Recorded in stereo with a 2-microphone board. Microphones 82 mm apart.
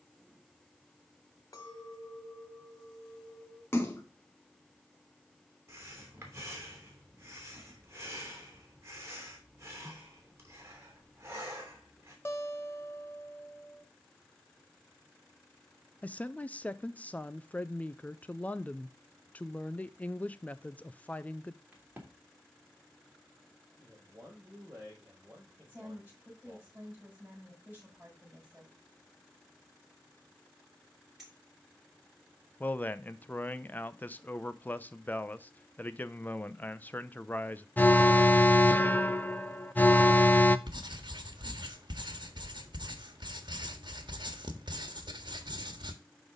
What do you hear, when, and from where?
1.5 s a clink: 45° left (ahead or behind), 2.5 m
3.7 s a splash: 30° left (ahead or behind), 1.6 m
5.7 s breathing: 30° right (ahead or behind), 3 m
12.2 s a guitar: 30° left (ahead or behind), 1.0 m
16.0 s a woman speaking: 15° left (ahead or behind), 0.5 m
21.7 s a crack: 20° right (ahead or behind), 3 m
23.8 s a man speaking: 15° right (ahead or behind), 5.5 m
25.7 s a woman speaking: 20° right (ahead or behind), 6.5 m
31.2 s a clink: 5° right (ahead or behind), 6.5 m
32.6 s a man speaking: 20° left (ahead or behind), 0.6 m
37.8 s an alarm: 20° left (ahead or behind), 0.6 m
40.7 s writing: 65° right (ahead or behind), 1.5 m